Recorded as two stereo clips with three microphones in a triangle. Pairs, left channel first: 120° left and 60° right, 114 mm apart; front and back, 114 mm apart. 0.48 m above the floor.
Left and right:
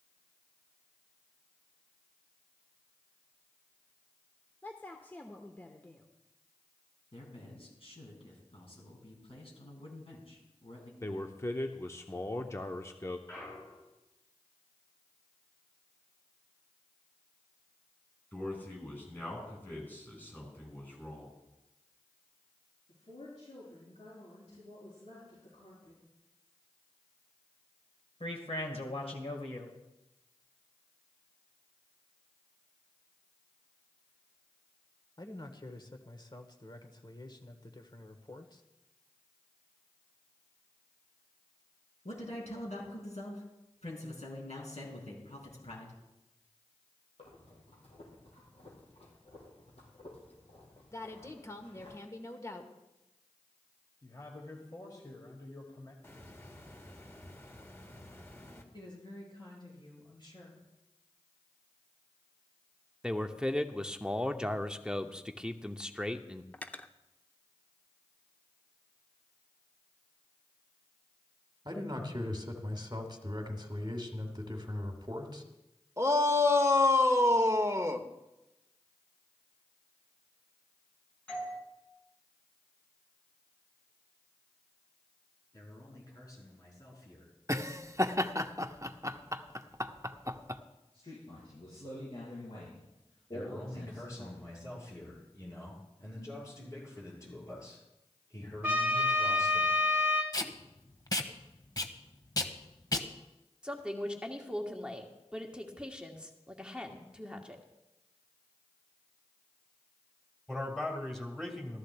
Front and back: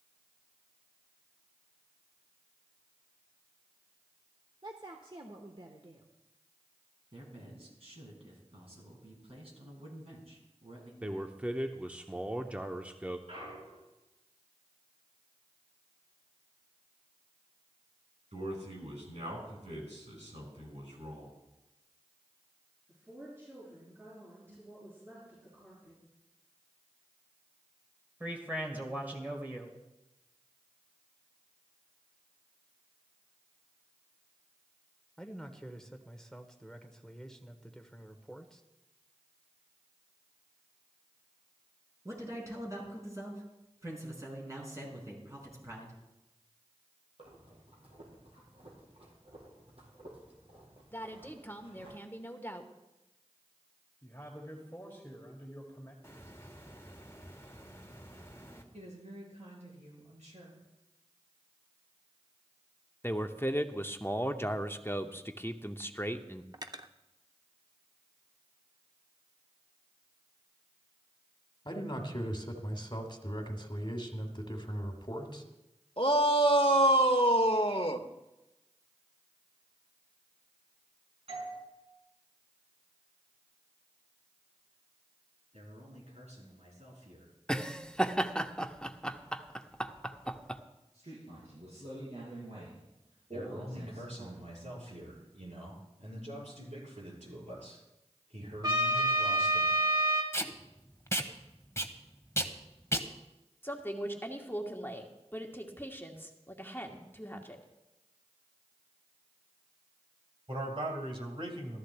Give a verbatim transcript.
Let's ask him what we better do. Their beds should, if possible, be placed on a wooden bench or at the They were fitted with small gyroscopes Dorothy was now convinced that something was wrong. The four children got on to what was left of the carpet. Three friends are watching over you. I do not care to set myself to the reconciliation of the differing reports. What did I tell about Kutuzov? Prince Vasily now said with a prophet's pride. That it did come, there can be no doubt. You have a good force here under your command. It is very kind of you, I'm sure. They were fitted with small gyroscopes to keep them straight and I do not care to set myself to the reconciliation of the differing reports. Oh! There are only Carson and myself here. Street marching was slowly gathering way. There are only Carson and myself here, you know, and the job's too big for the two of us. He hurried me across the... Something which any fool can lay, but it takes patience, like a hen, to hatch it. When our batteries are raking them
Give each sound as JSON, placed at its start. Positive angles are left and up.
{"t": 4.6, "sound": "a woman speaking", "azimuth_deg": -175, "distance_m": 1.0}
{"t": 7.1, "sound": "a man speaking", "azimuth_deg": 150, "distance_m": 5.0}
{"t": 11.0, "sound": "a man speaking", "azimuth_deg": 115, "distance_m": 0.7}
{"t": 13.3, "sound": "a clunk", "azimuth_deg": -175, "distance_m": 7.0}
{"t": 18.3, "sound": "a man speaking", "azimuth_deg": -165, "distance_m": 5.0}
{"t": 22.9, "sound": "a woman speaking", "azimuth_deg": 110, "distance_m": 6.5}
{"t": 28.2, "sound": "a man speaking", "azimuth_deg": 105, "distance_m": 2.0}
{"t": 35.2, "sound": "a man speaking", "azimuth_deg": 85, "distance_m": 1.3}
{"t": 42.0, "sound": "a man speaking", "azimuth_deg": 115, "distance_m": 4.5}
{"t": 47.2, "sound": "breathing", "azimuth_deg": 150, "distance_m": 4.5}
{"t": 50.9, "sound": "a woman speaking", "azimuth_deg": 65, "distance_m": 1.4}
{"t": 54.0, "sound": "a man speaking", "azimuth_deg": 70, "distance_m": 1.7}
{"t": 56.0, "sound": "a hiss", "azimuth_deg": 60, "distance_m": 1.6}
{"t": 58.7, "sound": "a woman speaking", "azimuth_deg": 165, "distance_m": 7.5}
{"t": 63.0, "sound": "a man speaking", "azimuth_deg": 10, "distance_m": 0.7}
{"t": 66.5, "sound": "cutlery clinking", "azimuth_deg": -170, "distance_m": 0.6}
{"t": 71.7, "sound": "a man speaking", "azimuth_deg": -25, "distance_m": 1.6}
{"t": 76.0, "sound": "a shout", "azimuth_deg": -5, "distance_m": 1.1}
{"t": 81.3, "sound": "a doorbell", "azimuth_deg": -160, "distance_m": 7.0}
{"t": 85.5, "sound": "a man speaking", "azimuth_deg": 175, "distance_m": 5.5}
{"t": 87.5, "sound": "laughter", "azimuth_deg": -75, "distance_m": 0.7}
{"t": 90.9, "sound": "a man speaking", "azimuth_deg": 155, "distance_m": 7.0}
{"t": 93.3, "sound": "a man speaking", "azimuth_deg": 180, "distance_m": 9.0}
{"t": 98.6, "sound": "a trumpet", "azimuth_deg": -135, "distance_m": 1.8}
{"t": 100.3, "sound": "tape being pulled", "azimuth_deg": 65, "distance_m": 1.0}
{"t": 103.6, "sound": "a woman speaking", "azimuth_deg": 5, "distance_m": 1.3}
{"t": 110.5, "sound": "a man speaking", "azimuth_deg": -155, "distance_m": 3.0}